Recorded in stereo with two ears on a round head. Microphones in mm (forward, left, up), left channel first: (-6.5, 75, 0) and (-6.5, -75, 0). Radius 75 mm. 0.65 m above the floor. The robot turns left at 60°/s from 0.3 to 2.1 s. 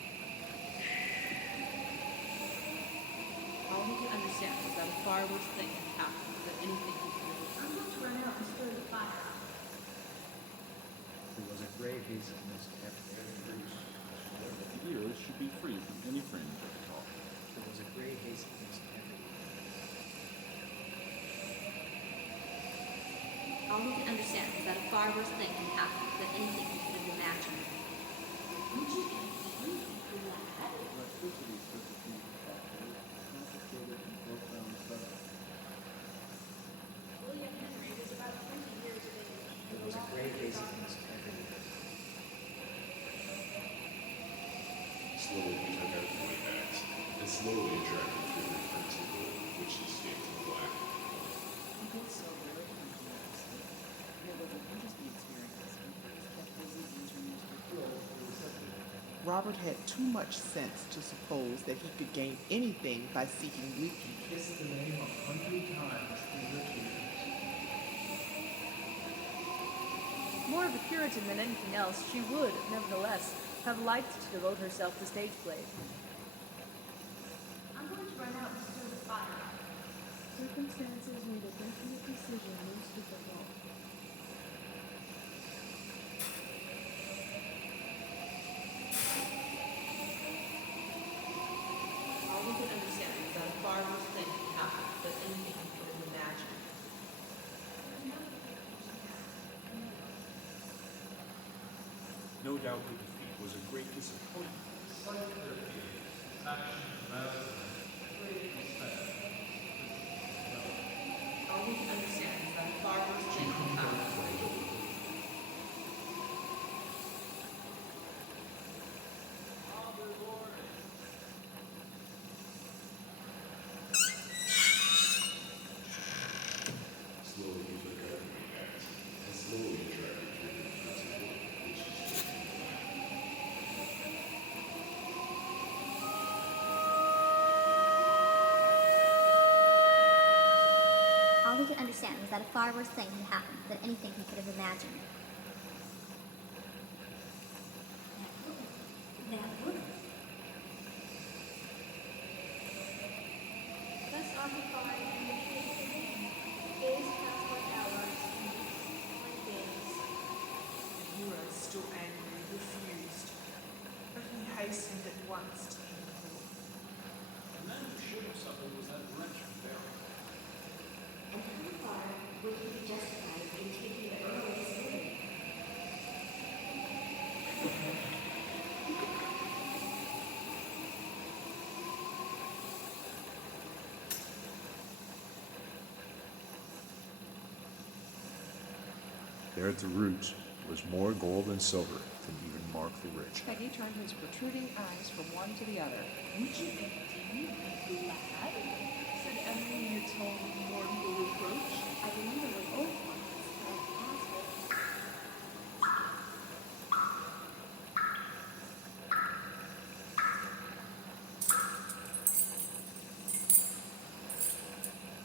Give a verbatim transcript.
All he can understand is that a far worse thing had happened than anything he could have done. I'm going to run out and stir the fire. It was a grave hazel mist everywhere. The ears should be free from any fringe at all. There was a gray hazel mist everywhere. All he can understand is that a far worse thing can happen than anything he could have imagined. Would you get free from that? Electricity is such a huge factor, complicated and profound subject. William Henry was about twenty years of age. There was a gray hazel mist everywhere. Slowly we took our point backs, and slowly attracted through the crimson gold, which escaped to the black. We both saw very interesting. It was an interesting experience, and he was kept busy answering Mister Robert had too much sense to suppose that he could gain anything by seeking weakness. He kissed the name a hundred times in her tears. More of a Puritan than anything else, she would, nevertheless, have liked to devote herself to stage play. I'm going to run out and stir the fire. Circumstances made a definite decision most difficult. All we can understand is that a far worse thing can happen than anything we could have imagined. No doubt the defeat was a great disappointment. Despite their fears, actions, malice, and great respect. All we can understand is that a far worse thing can happen. Slowly he took out the axe, and slowly attracted through the principle, which is all we could understand was that a far worse thing had happened than anything he could have imagined. That would. Thus occupied in the days passed like hours, like days. The hero, still angry, refused, but he hastened at once to him. The man who should have suffered was that wretched Baron. And how far would he be justified in taking the earliest way? There at the root was more gold and silver than even Mark the Rich. Peggy turned his protruding eyes from one to the other. Would you indeed be glad? Said Emily in a tone of mournful reproach. I remember when old ones had passwords.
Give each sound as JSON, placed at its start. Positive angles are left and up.
{"t": 0.8, "sound": "breathing", "azimuth_deg": 45, "distance_m": 3.5}
{"t": 3.7, "sound": "a woman speaking", "side_deg": 55, "distance_m": 1.3}
{"t": 7.6, "sound": "a woman speaking", "side_deg": -55, "distance_m": 4.5}
{"t": 11.3, "sound": "a man speaking", "side_deg": 10, "distance_m": 1.0}
{"t": 13.1, "sound": "a man speaking", "side_deg": -45, "distance_m": 10.0}
{"t": 14.7, "sound": "a man speaking", "side_deg": -30, "distance_m": 0.6}
{"t": 17.5, "sound": "a man speaking", "side_deg": -55, "distance_m": 1.4}
{"t": 23.7, "sound": "a woman speaking", "side_deg": -65, "distance_m": 1.6}
{"t": 28.7, "sound": "a woman speaking", "side_deg": -45, "distance_m": 3.0}
{"t": 30.9, "sound": "a man speaking", "side_deg": 25, "distance_m": 1.7}
{"t": 37.2, "sound": "a woman speaking", "side_deg": -20, "distance_m": 4.5}
{"t": 39.7, "sound": "a man speaking", "side_deg": 60, "distance_m": 4.5}
{"t": 45.2, "sound": "a man speaking", "side_deg": -55, "distance_m": 3.0}
{"t": 51.8, "sound": "a woman speaking", "side_deg": 40, "distance_m": 1.4}
{"t": 57.7, "sound": "a man speaking", "side_deg": -70, "distance_m": 2.5}
{"t": 59.2, "sound": "a woman speaking", "side_deg": -25, "distance_m": 0.5}
{"t": 64.0, "sound": "a man speaking", "side_deg": -40, "distance_m": 6.0}
{"t": 70.5, "sound": "a woman speaking", "side_deg": -15, "distance_m": 0.6}
{"t": 75.8, "sound": "a cupboard door", "side_deg": 5, "distance_m": 1.5}
{"t": 77.7, "sound": "a woman speaking", "side_deg": -10, "distance_m": 6.5}
{"t": 80.3, "sound": "a woman speaking", "side_deg": 45, "distance_m": 0.8}
{"t": 86.2, "sound": "a hiss", "side_deg": 70, "distance_m": 0.6}
{"t": 92.3, "sound": "a woman speaking", "side_deg": -50, "distance_m": 2.5}
{"t": 97.8, "sound": "a woman speaking", "side_deg": -30, "distance_m": 8.0}
{"t": 102.4, "sound": "a man speaking", "side_deg": 15, "distance_m": 2.5}
{"t": 104.7, "sound": "a man speaking", "side_deg": -5, "distance_m": 7.5}
{"t": 111.5, "sound": "a woman speaking", "side_deg": -70, "distance_m": 4.0}
{"t": 113.3, "sound": "a man speaking", "side_deg": -85, "distance_m": 5.0}
{"t": 119.6, "sound": "a man speaking", "side_deg": -5, "distance_m": 5.0}
{"t": 123.9, "sound": "a squeak", "side_deg": 50, "distance_m": 0.6}
{"t": 127.2, "sound": "a man speaking", "side_deg": -80, "distance_m": 4.5}
{"t": 132.1, "sound": "writing", "side_deg": 35, "distance_m": 0.7}
{"t": 136.0, "sound": "a flute", "side_deg": -40, "distance_m": 6.5}
{"t": 141.4, "sound": "a woman speaking", "side_deg": -15, "distance_m": 0.7}
{"t": 148.2, "sound": "a woman speaking", "side_deg": 35, "distance_m": 5.5}
{"t": 154.1, "sound": "a woman speaking", "side_deg": -35, "distance_m": 1.6}
{"t": 161.0, "sound": "a woman speaking", "side_deg": 0, "distance_m": 5.5}
{"t": 167.5, "sound": "a man speaking", "side_deg": -35, "distance_m": 4.0}
{"t": 171.3, "sound": "a woman speaking", "side_deg": -50, "distance_m": 7.0}
{"t": 177.4, "sound": "a splash", "side_deg": 80, "distance_m": 2.5}
{"t": 184.1, "sound": "a dropped coin", "side_deg": 65, "distance_m": 3.0}
{"t": 189.6, "sound": "a man speaking", "side_deg": -20, "distance_m": 0.5}
{"t": 193.4, "sound": "a woman speaking", "side_deg": 30, "distance_m": 0.8}
{"t": 196.3, "sound": "a woman speaking", "side_deg": 0, "distance_m": 1.3}
{"t": 202.0, "sound": "a woman speaking", "side_deg": 25, "distance_m": 1.8}
{"t": 204.7, "sound": "dripping", "side_deg": 45, "distance_m": 1.5}
{"t": 211.4, "sound": "keys jangling", "side_deg": -80, "distance_m": 1.9}